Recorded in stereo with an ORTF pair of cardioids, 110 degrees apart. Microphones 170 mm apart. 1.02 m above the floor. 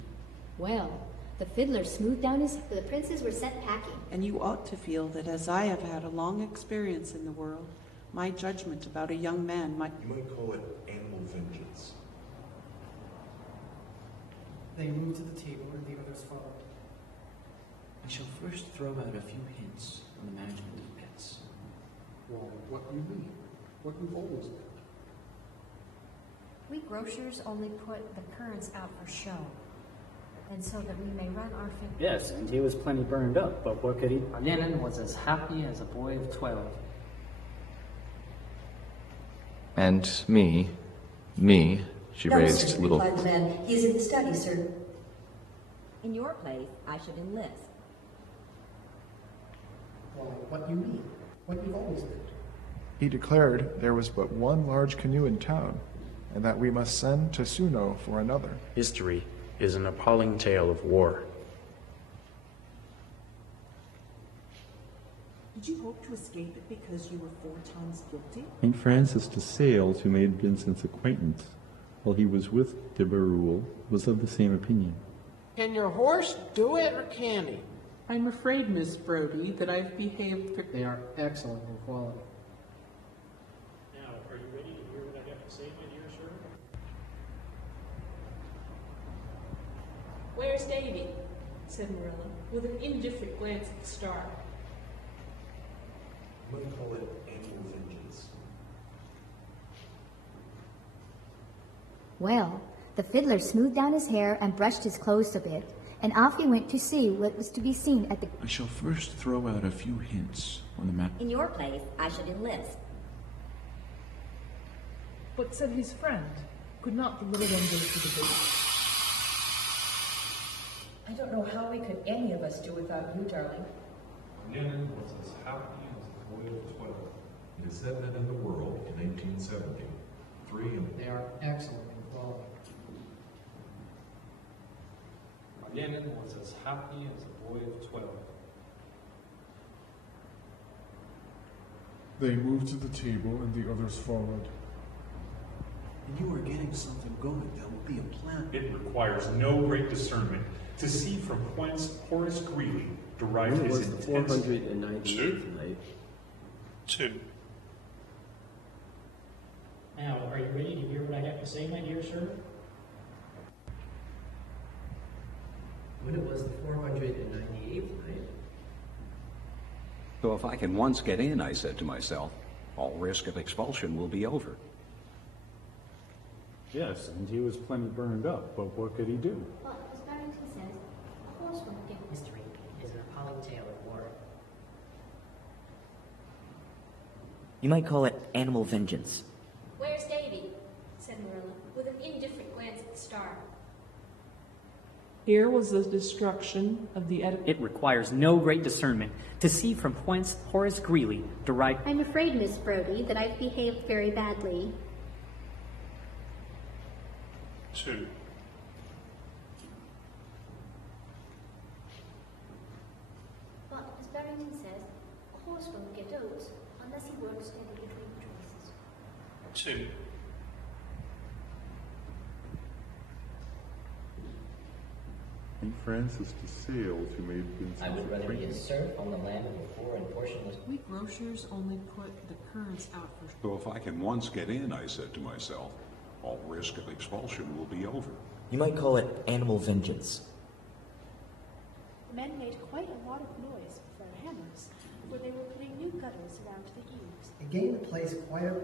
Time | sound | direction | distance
0.6 | a woman speaking | 30° right | 1.4 m
2.7 | a woman speaking | 55° right | 3 m
4.1 | a woman speaking | 5° left | 1.2 m
10.0 | a man speaking | 60° right | 3.5 m
14.8 | a man speaking | 50° right | 3.5 m
18.0 | a man speaking | 65° right | 2.5 m
22.3 | a man speaking | 60° right | 2 m
26.7 | a woman speaking | 15° left | 1.8 m
32.0 | a man speaking | 15° right | 1.6 m
34.3 | a man speaking | 15° left | 1.9 m
39.8 | a man speaking | 5° left | 0.5 m
42.3 | a woman speaking | 70° right | 5 m
46.0 | a woman speaking | 30° right | 0.8 m
50.1 | a man speaking | 55° right | 3.5 m
53.0 | a man speaking | 55° right | 0.5 m
58.8 | a man speaking | 65° left | 0.7 m
65.5 | a woman speaking | 30° right | 1.5 m
68.6 | a man speaking | 50° right | 0.5 m
75.6 | a woman speaking | 30° left | 1.0 m
78.1 | a woman speaking | 20° right | 1.3 m
80.7 | a man speaking | 20° right | 1.4 m
83.9 | a man speaking | 60° right | 3.5 m
90.4 | a woman speaking | 65° right | 3 m
96.4 | a man speaking | 70° right | 5 m
102.2 | a woman speaking | 20° right | 0.6 m
108.4 | a man speaking | straight ahead | 0.8 m
111.2 | a woman speaking | 40° right | 1.6 m
115.4 | a woman speaking | 45° left | 0.8 m
117.3 | a hiss | 70° right | 5 m
121.1 | a woman speaking | 60° right | 4 m
124.4 | a man speaking | 65° right | 5 m
127.6 | a man speaking | 65° right | 5.5 m
131.0 | a man speaking | 60° right | 4.5 m
135.6 | a man speaking | 45° right | 3 m
142.2 | a man speaking | 40° left | 0.9 m
146.1 | a man speaking | 60° right | 3 m
148.5 | a man speaking | 70° right | 3.5 m
153.4 | a man speaking | 20° left | 1.7 m
155.1 | a man speaking | 60° right | 3.5 m
156.9 | a man speaking | 45° right | 0.7 m
160.0 | a man speaking | 40° right | 3 m
166.0 | a man speaking | 65° right | 5 m
170.2 | a man speaking | 10° right | 0.7 m
176.7 | a man speaking | 15° left | 0.9 m
179.6 | a woman speaking | 60° right | 3 m
182.1 | a man speaking | 60° right | 4.5 m
187.6 | a man speaking | 10° right | 0.5 m
189.8 | a woman speaking | 70° right | 4 m
195.3 | a woman speaking | 45° right | 0.9 m
197.5 | a man speaking | 10° left | 0.7 m
201.8 | a woman speaking | 15° right | 1.9 m
207.7 | a man speaking | 30° right | 1.3 m
213.7 | a woman speaking | 65° right | 4 m
219.6 | a man speaking | 55° right | 2.5 m
225.6 | a man speaking | 10° right | 1.4 m
227.8 | a man speaking | 65° right | 4.5 m
230.7 | a woman speaking | 20° left | 1.9 m
233.4 | a man speaking | straight ahead | 1.3 m
238.5 | a man speaking | 25° left | 1.0 m
242.1 | a woman speaking | 30° right | 2.5 m
247.4 | a man speaking | 65° right | 4.5 m